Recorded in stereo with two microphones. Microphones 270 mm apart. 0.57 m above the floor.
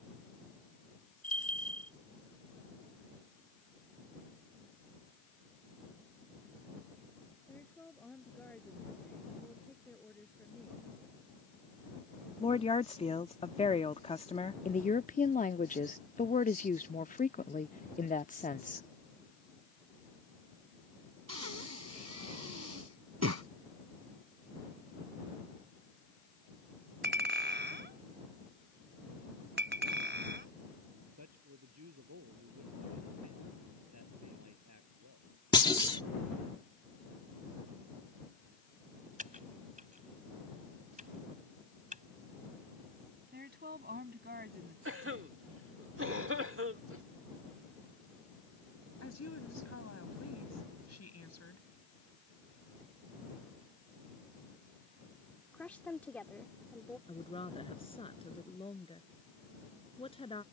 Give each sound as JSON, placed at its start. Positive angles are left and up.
{"t": 1.2, "sound": "a bell", "side_deg": 65}
{"t": 7.5, "sound": "a woman speaking", "side_deg": 5}
{"t": 12.4, "sound": "a woman speaking", "side_deg": 25}
{"t": 14.7, "sound": "a woman speaking", "side_deg": 30}
{"t": 21.3, "sound": "breathing", "side_deg": -75}
{"t": 27.0, "sound": "a clink", "side_deg": -40}
{"t": 31.1, "sound": "a man speaking", "side_deg": -75}
{"t": 35.5, "sound": "a clunk", "side_deg": 15}
{"t": 39.2, "sound": "typing on a keyboard", "side_deg": -30}
{"t": 43.3, "sound": "a woman speaking", "side_deg": -35}
{"t": 44.9, "sound": "a cough", "side_deg": -50}
{"t": 49.0, "sound": "a woman speaking", "side_deg": 65}
{"t": 55.5, "sound": "a woman speaking", "side_deg": 5}
{"t": 57.1, "sound": "a woman speaking", "side_deg": 20}